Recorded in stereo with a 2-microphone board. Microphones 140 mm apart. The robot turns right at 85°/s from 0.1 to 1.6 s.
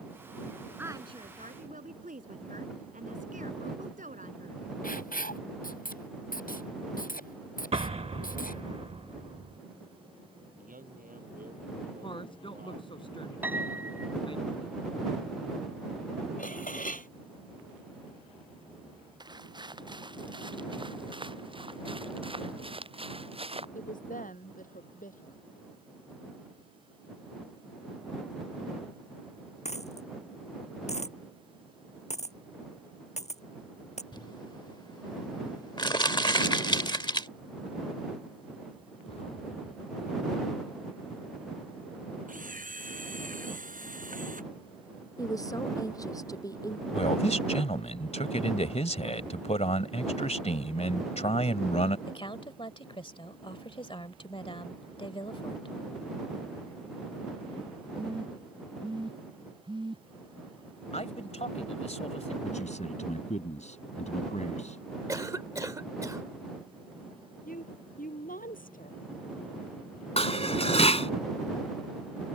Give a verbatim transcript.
I'm sure Dorothy will be pleased with her, and the Scarecrow will dote on her. Horace, don't look so stern. It was then that it bit her. He was so anxious to be eaten. Well, this gentleman took it into his head to put on extra steam and try and run it. The Count of Monte Cristo offered his arm to Madame de Villefort. I've been talking to this sort of thing. What you say to my goodness and to my prayers? you, you monster!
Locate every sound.
0.8 s a woman speaking: 165° right; by 4.6 s 100° right
4.8 s writing: 85° left
7.7 s an explosion: 45° right (ahead or behind)
10.6 s a man speaking: 85° right
12.0 s a woman speaking: 40° left (ahead or behind)
13.4 s a piano: 15° right (ahead or behind)
16.4 s dishes clattering: 75° left (ahead or behind)
19.2 s footsteps: 30° right (ahead or behind); by 23.6 s 45° right (ahead or behind)
23.8 s a woman speaking: 75° left (ahead or behind)
29.6 s a dropped coin: 55° left (ahead or behind)
34.1 s crumpling: 35° left (ahead or behind)
39.1 s an explosion: 45° left (ahead or behind)
42.3 s a camera shutter: 75° right (ahead or behind)
45.2 s a woman speaking: 25° left (ahead or behind)
46.9 s a man speaking: 50° left (ahead or behind)
52.1 s a woman speaking: 40° left (ahead or behind)
58.0 s a phone buzzing: 35° right (ahead or behind)
60.9 s a man speaking: 50° left (ahead or behind)
62.4 s a man speaking: 55° left (ahead or behind)
65.1 s a cough: 25° right (ahead or behind)
67.5 s a woman speaking: 80° left
70.2 s dishes clattering: 45° left (ahead or behind)